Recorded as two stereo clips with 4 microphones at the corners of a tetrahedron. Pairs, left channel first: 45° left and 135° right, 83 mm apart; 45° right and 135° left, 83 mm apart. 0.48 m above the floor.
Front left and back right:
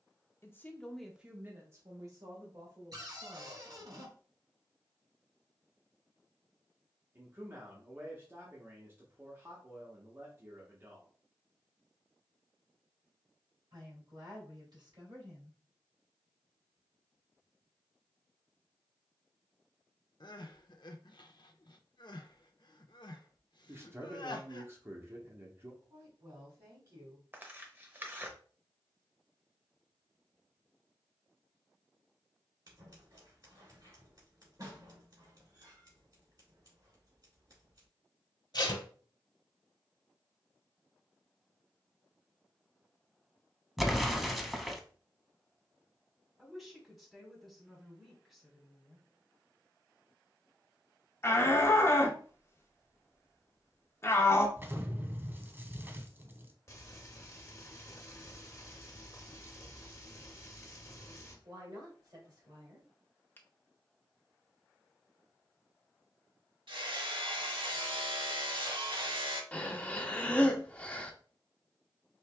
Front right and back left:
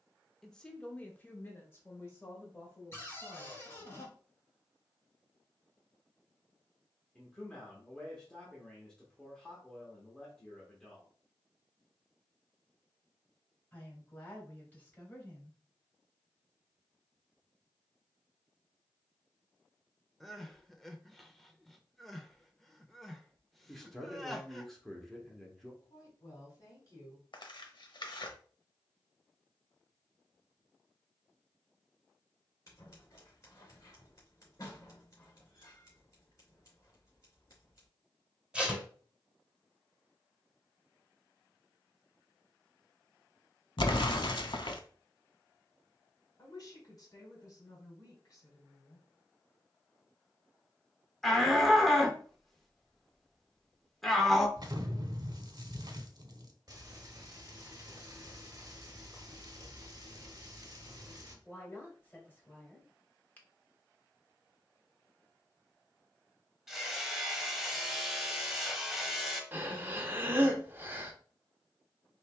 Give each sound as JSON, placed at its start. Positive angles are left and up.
{"t": 0.4, "sound": "a woman speaking", "azimuth_deg": 35, "distance_m": 0.7}
{"t": 2.9, "sound": "a cupboard door", "azimuth_deg": -100, "distance_m": 1.3}
{"t": 7.2, "sound": "a man speaking", "azimuth_deg": -115, "distance_m": 1.0}
{"t": 13.7, "sound": "a woman speaking", "azimuth_deg": -110, "distance_m": 2.0}
{"t": 20.2, "sound": "crying", "azimuth_deg": 40, "distance_m": 0.5}
{"t": 23.7, "sound": "a man speaking", "azimuth_deg": -130, "distance_m": 1.0}
{"t": 25.8, "sound": "a woman speaking", "azimuth_deg": -90, "distance_m": 3.0}
{"t": 27.3, "sound": "tearing paper", "azimuth_deg": -70, "distance_m": 0.7}
{"t": 32.7, "sound": "scissors", "azimuth_deg": -100, "distance_m": 3.0}
{"t": 38.5, "sound": "tape being pulled", "azimuth_deg": 60, "distance_m": 1.3}
{"t": 43.8, "sound": "an explosion", "azimuth_deg": -50, "distance_m": 0.6}
{"t": 46.4, "sound": "a woman speaking", "azimuth_deg": -50, "distance_m": 1.6}
{"t": 51.2, "sound": "a shout", "azimuth_deg": 40, "distance_m": 0.9}
{"t": 54.6, "sound": "an explosion", "azimuth_deg": 165, "distance_m": 0.6}
{"t": 56.7, "sound": "frying", "azimuth_deg": 95, "distance_m": 1.1}
{"t": 61.5, "sound": "a woman speaking", "azimuth_deg": -110, "distance_m": 2.5}
{"t": 63.4, "sound": "a finger snap", "azimuth_deg": 5, "distance_m": 0.7}
{"t": 66.7, "sound": "hammering", "azimuth_deg": -140, "distance_m": 0.8}
{"t": 69.5, "sound": "breathing", "azimuth_deg": 100, "distance_m": 0.6}